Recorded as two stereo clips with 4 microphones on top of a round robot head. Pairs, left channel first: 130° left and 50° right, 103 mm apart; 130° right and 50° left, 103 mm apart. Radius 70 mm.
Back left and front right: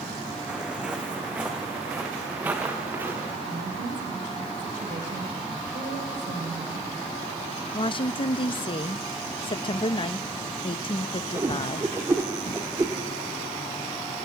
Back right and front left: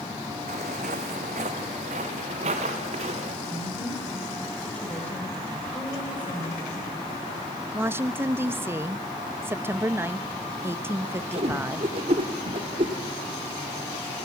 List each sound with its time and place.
0.5 s footsteps: 30° left, 2 m; by 3.4 s 20° left, 5 m
3.5 s a woman speaking: 50° right, 3 m
7.7 s a woman speaking: 115° left, 0.6 m
11.3 s a whoosh: 15° left, 1.7 m